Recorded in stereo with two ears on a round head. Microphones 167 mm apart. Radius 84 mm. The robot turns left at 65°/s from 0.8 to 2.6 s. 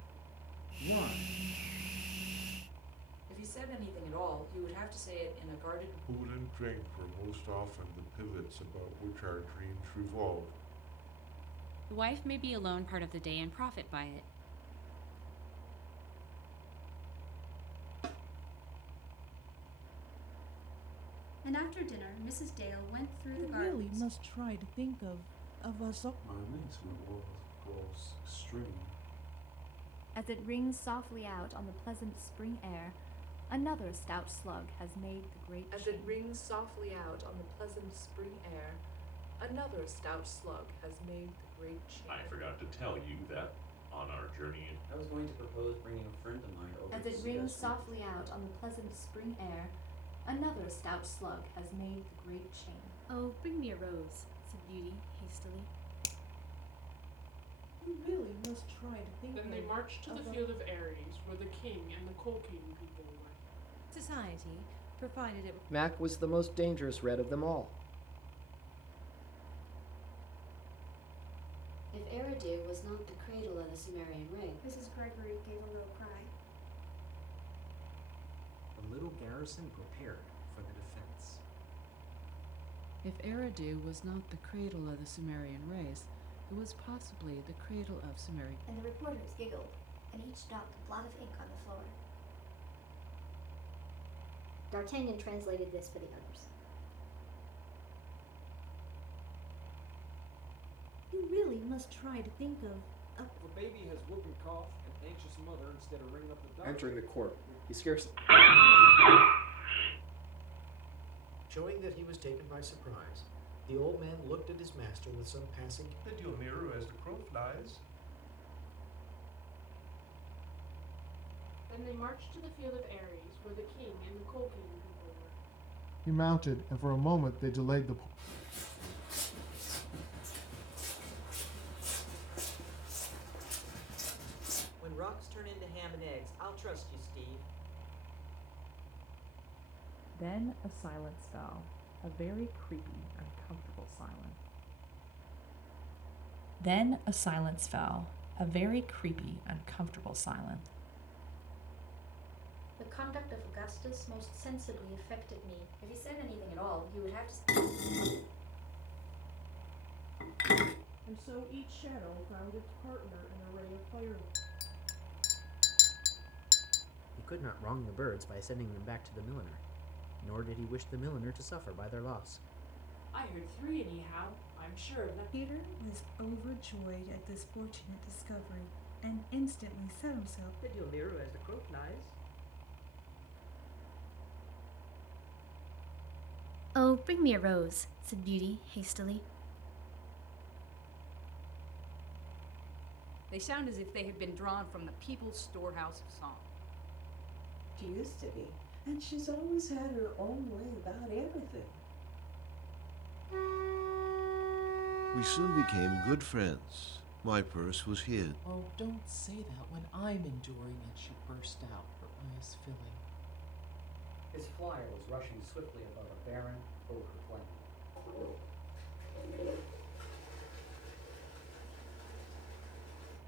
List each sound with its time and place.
0.8 s a man speaking: 80° left, 1.7 m; by 1.3 s 45° left, 1.7 m
3.3 s a woman speaking: 45° right (ahead or behind), 5.5 m
6.1 s a man speaking: 75° right (ahead or behind), 2.5 m
11.9 s a woman speaking: 65° right (ahead or behind), 0.7 m
18.0 s a snare drum: 70° right (ahead or behind), 1.2 m
21.4 s a woman speaking: 55° left (ahead or behind), 2 m
23.4 s a woman speaking: 25° right (ahead or behind), 0.6 m
26.2 s a man speaking: 5° right (ahead or behind), 8 m
30.1 s a woman speaking: 10° left (ahead or behind), 0.9 m
35.7 s a woman speaking: 85° right, 4 m
42.1 s a man speaking: centre (ahead or behind), 7.5 m
44.9 s a man speaking: 50° right (ahead or behind), 5.5 m
46.9 s a woman speaking: 15° left (ahead or behind), 3.5 m
53.1 s a woman speaking: 50° right (ahead or behind), 2 m
56.0 s a finger snap: 20° left (ahead or behind), 0.5 m
57.8 s a woman speaking: 25° right (ahead or behind), 3.5 m
59.4 s a woman speaking: 30° right (ahead or behind), 4.5 m
63.9 s a woman speaking: 40° right (ahead or behind), 1.5 m
65.7 s a man speaking: 5° left (ahead or behind), 0.7 m
71.9 s a woman speaking: 25° right (ahead or behind), 7.5 m
74.6 s a woman speaking: 50° left (ahead or behind), 3 m
78.8 s a man speaking: 75° right (ahead or behind), 3 m
83.0 s a woman speaking: 55° right (ahead or behind), 0.7 m
88.7 s a woman speaking: 15° right (ahead or behind), 4 m
94.7 s a woman speaking: 85° right, 3 m
101.1 s a woman speaking: 55° right (ahead or behind), 3 m
103.3 s a man speaking: 70° right (ahead or behind), 3 m
106.6 s a man speaking: 10° right (ahead or behind), 2 m
108.2 s a scream: 85° right, 3 m
111.5 s a man speaking: 80° right, 3.5 m
116.0 s a man speaking: 70° right (ahead or behind), 3.5 m
121.7 s a woman speaking: 20° right (ahead or behind), 6 m
126.1 s a man speaking: 10° left (ahead or behind), 0.5 m
128.2 s footsteps: centre (ahead or behind), 7 m
134.8 s a man speaking: 85° right, 3.5 m
140.2 s a woman speaking: 10° left (ahead or behind), 0.7 m
146.6 s a woman speaking: 40° right (ahead or behind), 1.0 m
152.8 s a woman speaking: 60° right (ahead or behind), 6 m
155.8 s a woman speaking: 5° left (ahead or behind), 6.5 m
157.5 s dishes clattering: 60° left (ahead or behind), 1.3 m
161.1 s a woman speaking: 30° right (ahead or behind), 1.7 m
164.3 s a clink: 55° left (ahead or behind), 0.5 m
167.2 s a man speaking: 15° left (ahead or behind), 0.5 m
173.1 s a woman speaking: 25° left (ahead or behind), 4.5 m
175.3 s a woman speaking: 55° left (ahead or behind), 1.9 m
180.6 s a man speaking: 55° left (ahead or behind), 0.9 m
186.8 s a woman speaking: 65° right (ahead or behind), 0.7 m
193.3 s a woman speaking: 75° right (ahead or behind), 1.2 m
197.8 s a woman speaking: 50° right (ahead or behind), 8.5 m
203.3 s a flute: 45° right (ahead or behind), 7.5 m
205.1 s a man speaking: 75° right (ahead or behind), 0.5 m
208.4 s a woman speaking: 25° left (ahead or behind), 1.5 m
214.3 s a man speaking: 65° right (ahead or behind), 6 m
217.9 s a toilet flushing: 30° left (ahead or behind), 5 m